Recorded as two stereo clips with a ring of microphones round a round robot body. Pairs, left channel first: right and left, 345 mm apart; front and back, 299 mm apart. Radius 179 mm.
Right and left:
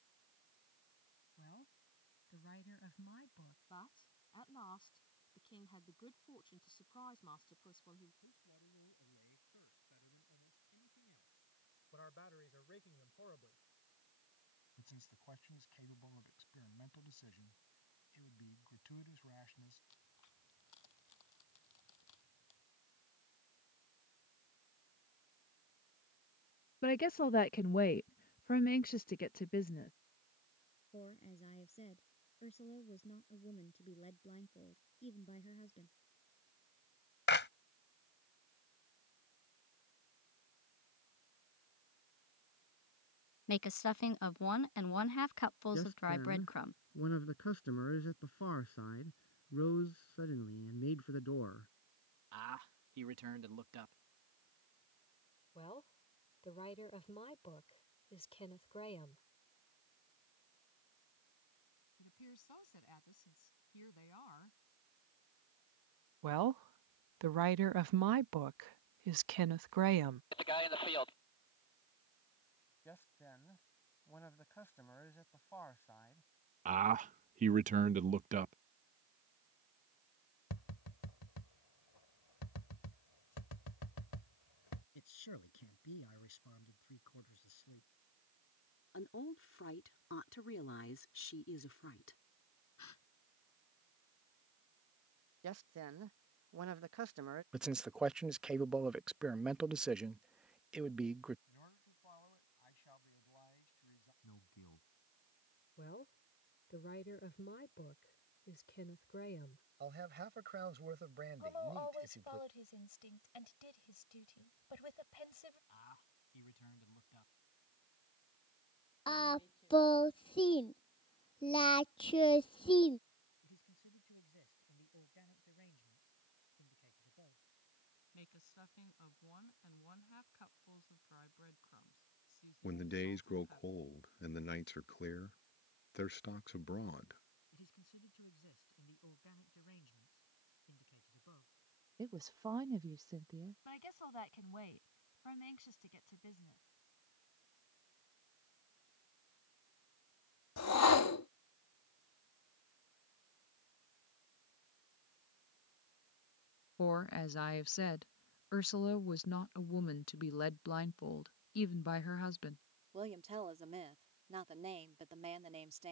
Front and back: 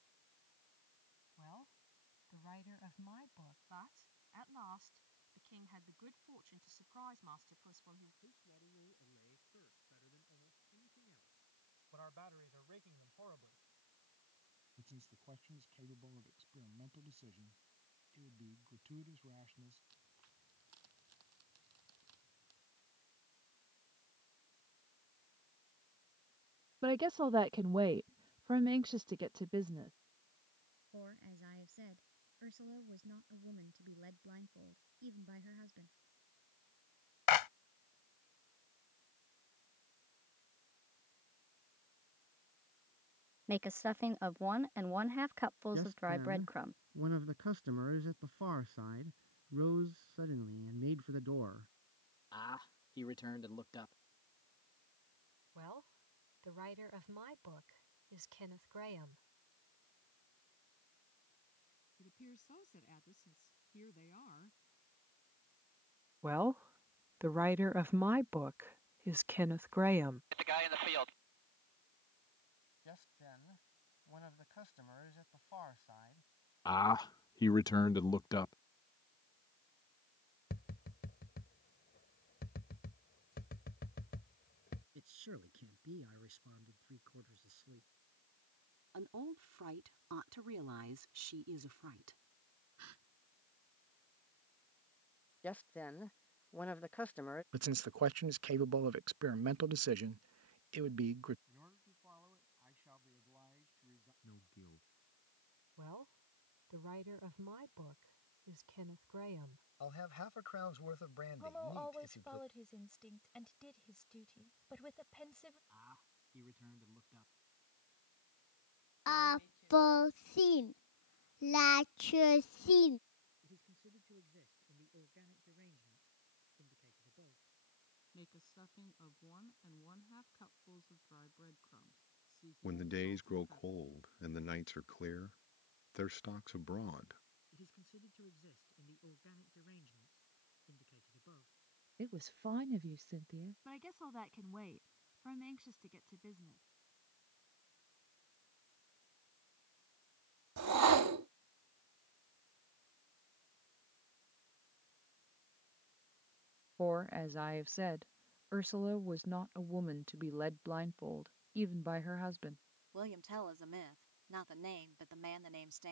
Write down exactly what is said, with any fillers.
Well, the writer of my book. But, at last, the king had the good fortune to surprise Master Puss when he Puss Waterloo lay first better than almost anything else. But our batteries are raking them horribly. And since the question is capable of experimental decision, it would be gratuitous rashness But I guess all that can wait, for I'm anxious to get to business. For, as I have said, Ursula was not a woman to be led blindfold, even by her husband. Make a stuffing of one and one half cupfuls Just of dry then, breadcrumb. One of the customers at the far side rose suddenly and made for the door. Ah, he returned and looked up. Well, the writer of my book is Kenneth Graham. It appears so, said Athos, since here they are. Well, the writer of my book is Kenneth Graham. Get the guy in the field. Just then, one of the customers at the far side. Ah, he returned and looked up. It surely can't be, I responded, three-quarters asleep. An old fright ought to realize she is a fright. Just then, one of the customers... But since the question is capable of experimental decision, it would be... Gr In order to follow it, I shall be obliged to resign... No guilt. Well, the writer of my book is Kenneth Graham. I'll have half a crown's worth of brandy. Rollo always followed his instinct and did his duty, but with a pensive... Ah, he returned and looked up. Apocine. Latrocine. It is considered to exist in the organic derangement indicated above. Make a stuffing of one and one half cupfuls of dry breadcrumbs. When the days grow cold and the nights are clear, their stalks abroad. It is considered to exist in the organic derangement indicated above. It was fine of you, Cynthia. But I guess all that can wait, for I'm anxious to get to business. For, as I have said, Ursula was not a woman to be led blindfold, even by her husband. William Tell is a myth, not the name, but the man the name stands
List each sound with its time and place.
1.4 s a woman speaking: 25° right; by 3.6 s 40° right
3.7 s a man speaking: 165° right
8.2 s a man speaking: 50° right
11.9 s a man speaking: 145° right
14.8 s a man speaking: 105° right
19.9 s a crack: 130° right
26.8 s a woman speaking: 120° right
30.9 s a woman speaking: 165° right
37.3 s a clap: 30° right
43.5 s a woman speaking: 100° right
45.7 s a man speaking: 140° right
52.3 s a man speaking: 75° left
55.5 s a woman speaking: 165° right
62.0 s a woman speaking: 70° right
66.2 s a woman speaking: 95° left
70.3 s a man speaking: 165° right
72.8 s a man speaking: 5° right
76.7 s a man speaking: 60° left
80.5 s tapping: 65° right
85.0 s a man speaking: 125° right
88.9 s a woman speaking: 140° right
92.8 s a gasp: 135° right
95.4 s a man speaking: 85° left
97.5 s a man speaking: 175° left
101.5 s a man speaking: 95° right
104.2 s a man speaking: 60° right
105.8 s a woman speaking: 150° right
109.8 s a man speaking: 25° left
111.4 s a woman speaking: 90° right
115.7 s a man speaking: 95° right
119.1 s singing: 15° right
123.4 s a man speaking: 120° right
128.1 s a woman speaking: 80° right
132.6 s a man speaking: 40° right
137.5 s a man speaking: 55° right
142.0 s a woman speaking: 160° left
143.7 s a woman speaking: 90° right
150.6 s a whoosh: 135° right
156.8 s a woman speaking: 100° right
162.9 s a woman speaking: 160° left